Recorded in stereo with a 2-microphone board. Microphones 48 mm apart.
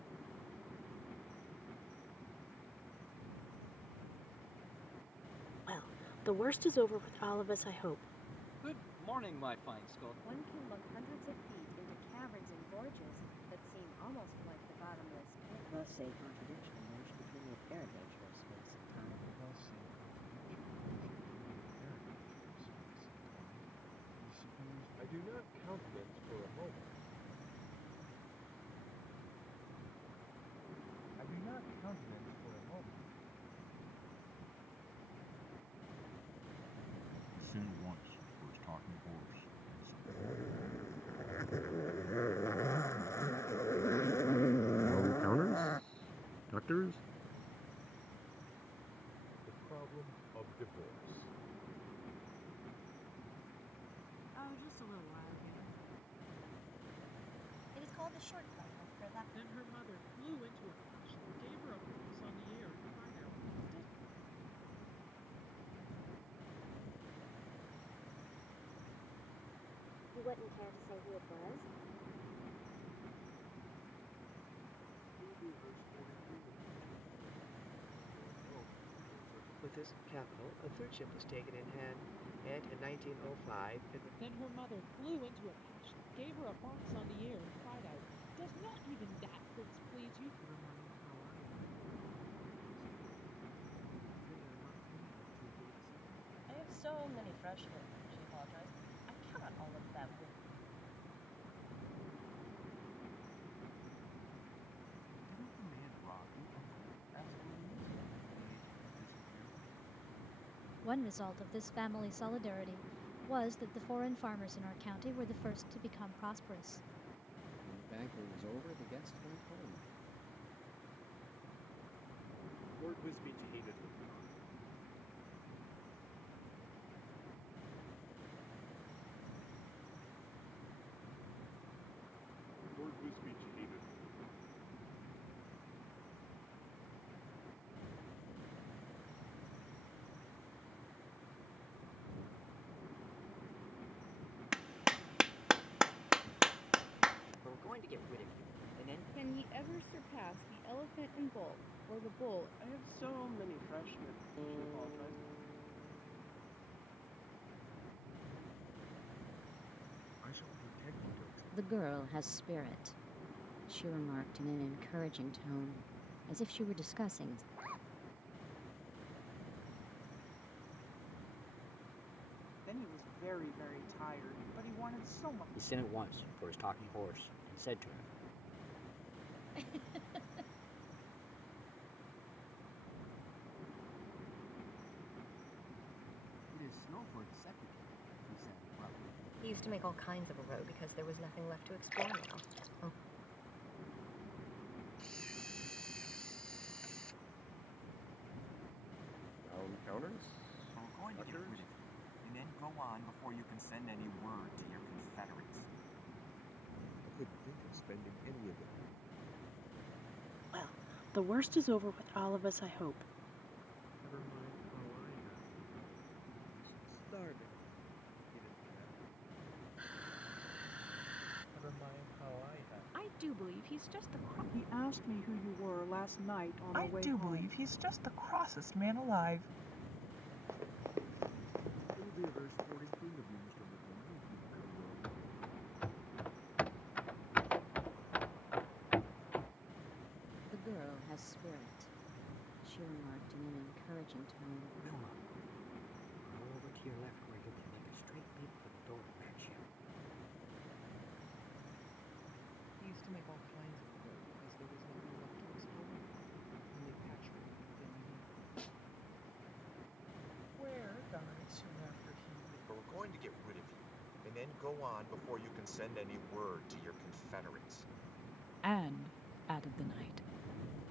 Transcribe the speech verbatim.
Well, the worst is over with all of us, I hope. Good morning, my fine skull. One can look hundreds of feet into caverns and gorges that seem almost like the bottomless pit. Thus a contradiction emerged between the apparent nature of space and time. Thus a contradiction emerged between the apparent nature of space and time. I suppose I do not countenance for a moment. I do not countenance for a moment. Soon at once, the first talking horse and some. All counters? Doctors? The problem of divorce. Oh, just a little while ago. It is called the short parlor, for it left. Then her mother flew into a passion, gave her a box on the ear, and cried out, "Does You wouldn't care to say who it was? You'll be her sporting uniform sponsor. Uh, Lord help a leader of such a... With this capital, a third ship was taken in hand, and in nineteen oh five it was... Then her mother flew into a passion, gave her a box on the ear, and cried out, "Does not even that prince please you?" Never mind how I am, Molly. It is true. They are not planning to date us at all. I have so many freshmen, she apologized. I cannot all of them with... Didn't the man rob you, Uncle? Asked Louise, when the agent had disappeared. One result of this family solidarity was that the foreign farmers in our county were the first to become prosperous. When the banquet was over, the guests went home. Lord Wisbeach hated Little Rock. Lord Wisbeach hated Little Rock. We're going to get rid of you. And then... Can ye ever surpass the elephant in bulk, or the bull? I have so many freshmen, she apologized. I shall protect you, Coach. The girl has spirit, she remarked in an encouraging tone, as if she were discussing... Then he was very, very tired, but he wanted so much... He sent at once for his talking horse, and said to him... It is Snowford's secretary, he said abruptly to... He used to make all kinds of a row because there was nothing left to explore now. Oh. Down counters? We're going to get rid of you, and then go on before you can send any word to your Confederates. I couldn't think of spending any of it on you. Well, the worst is over with all of us, I hope. Never mind how I happen to know, Louise. Starving, repeated the captain. Never mind how I happen. I do believe he's just the cro- He asked me who you were last night on our way home. I do believe he's just the crossest man alive. It will be a very sporting thing of you, Mister Montgomery, if you become Lord. The girl has spirit, she remarked in an encouraging tone. Wilma, crawl over to your left where you can make a straight beat for the door on that ship. He used to make all kinds of a row because there was nothing left to explore now. Only patchwork would fill him in. Ware died soon after he... We're going to get rid of you, and then go on before you can send any word to your Confederates. And, added the knight,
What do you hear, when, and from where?
5.7 s a woman speaking: 40° left (ahead or behind)
8.6 s a man speaking: 30° left (ahead or behind)
10.2 s a woman speaking: 55° left (ahead or behind)
15.7 s a man speaking: 50° right (ahead or behind)
19.4 s a man speaking: 25° right (ahead or behind)
25.0 s a man speaking: 30° right (ahead or behind)
31.2 s a man speaking: 75° left (ahead or behind)
37.4 s a man speaking: 60° right (ahead or behind)
40.0 s a zipper: 75° left (ahead or behind)
44.8 s a man speaking: 15° left (ahead or behind)
49.5 s a man speaking: 40° left (ahead or behind)
54.3 s a woman speaking: 50° left (ahead or behind)
57.8 s a woman speaking: 10° right (ahead or behind)
59.3 s a woman speaking: 15° left (ahead or behind)
70.1 s a woman speaking: 70° left (ahead or behind)
75.2 s a man speaking: 45° left (ahead or behind)
79.6 s a man speaking: 25° left (ahead or behind)
84.2 s a woman speaking: 15° left (ahead or behind)
90.4 s a man speaking: 10° right (ahead or behind)
96.5 s a woman speaking: 15° right (ahead or behind)
105.3 s a man speaking: 60° left (ahead or behind)
110.8 s a woman speaking: 10° left (ahead or behind)
117.6 s a man speaking: 15° right (ahead or behind)
122.8 s a man speaking: 70° left (ahead or behind)
132.8 s a man speaking: 45° left (ahead or behind)
144.5 s a clap: 15° right (ahead or behind)
147.4 s a man speaking: 35° left (ahead or behind)
149.2 s a woman speaking: 35° left (ahead or behind)
152.6 s a woman speaking: 35° left (ahead or behind)
154.4 s a guitar: 15° left (ahead or behind)
160.2 s a man speaking: 55° left (ahead or behind)
161.5 s a woman speaking: 15° right (ahead or behind)
167.5 s a zipper: 35° right (ahead or behind)
172.7 s a woman speaking: 65° left (ahead or behind)
175.6 s a man speaking: 60° left (ahead or behind)
179.6 s a giggle: 20° right (ahead or behind)
186.5 s a man speaking: 70° left (ahead or behind)
189.4 s a woman speaking: 30° left (ahead or behind)
191.9 s a splash: 25° left (ahead or behind)
195.0 s a camera shutter: 15° left (ahead or behind)
199.4 s a man speaking: 35° left (ahead or behind)
200.8 s a man speaking: 50° left (ahead or behind)
207.0 s a man speaking: 75° left (ahead or behind)
210.5 s a woman speaking: 45° right (ahead or behind)
214.0 s a man speaking: 40° left (ahead or behind)
216.9 s a man speaking: 75° left (ahead or behind)
219.8 s crushing: 30° right (ahead or behind)
221.6 s a man speaking: 60° right (ahead or behind)
222.9 s a woman speaking: 30° right (ahead or behind)
224.5 s a woman speaking: 45° left (ahead or behind)
226.7 s a woman speaking: 80° right
230.5 s running footsteps: 70° right (ahead or behind)
232.0 s a man speaking: 60° left (ahead or behind)
235.0 s running footsteps: 25° left (ahead or behind); by 239.5 s 30° left (ahead or behind)
240.5 s a woman speaking: centre (ahead or behind)
244.8 s a man speaking: 45° left (ahead or behind)
252.8 s a woman speaking: 25° left (ahead or behind)
258.6 s a snare drum: 30° left (ahead or behind)
260.6 s a woman speaking: 15° right (ahead or behind)
262.7 s a man speaking: 5° right (ahead or behind)
268.6 s a woman speaking: 5° right (ahead or behind)